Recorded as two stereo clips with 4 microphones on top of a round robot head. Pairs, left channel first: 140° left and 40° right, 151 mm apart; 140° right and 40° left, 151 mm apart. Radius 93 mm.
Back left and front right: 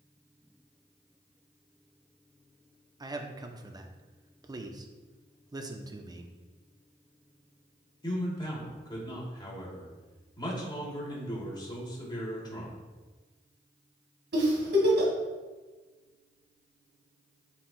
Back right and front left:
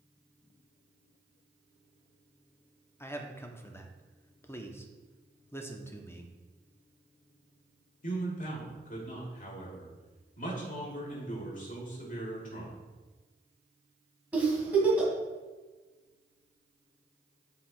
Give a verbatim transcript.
I haven't come for that. Please, listen to me. Human power could not, however, much longer endure so severe a trial.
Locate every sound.
3.0 s a man speaking: 80° right, 0.8 m
8.0 s a man speaking: 160° right, 2.5 m
14.3 s a giggle: 40° right, 1.8 m